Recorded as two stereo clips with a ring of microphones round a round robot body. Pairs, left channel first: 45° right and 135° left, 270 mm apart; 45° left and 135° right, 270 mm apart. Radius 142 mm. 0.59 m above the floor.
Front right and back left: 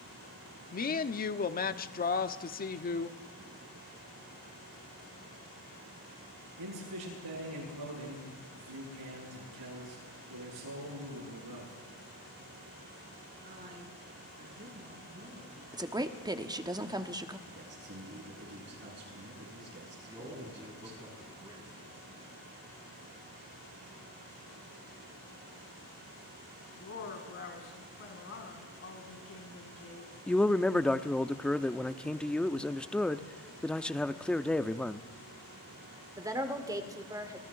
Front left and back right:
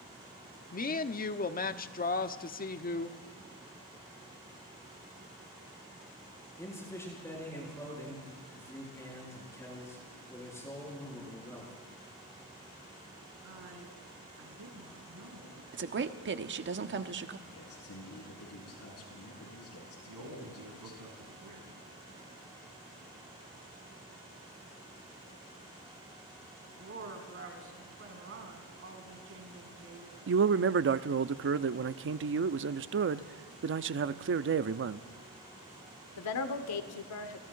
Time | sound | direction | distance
0.7 | a woman speaking | straight ahead | 1.2 m
6.6 | a man speaking | 125° left | 9.5 m
13.4 | a woman speaking | 165° right | 7 m
15.7 | a woman speaking | 155° right | 1.3 m
17.5 | a man speaking | 85° left | 8.5 m
20.1 | a man speaking | 150° right | 6 m
26.8 | a woman speaking | 90° right | 6.5 m
30.3 | a man speaking | 130° right | 0.8 m
36.2 | a woman speaking | 60° left | 1.8 m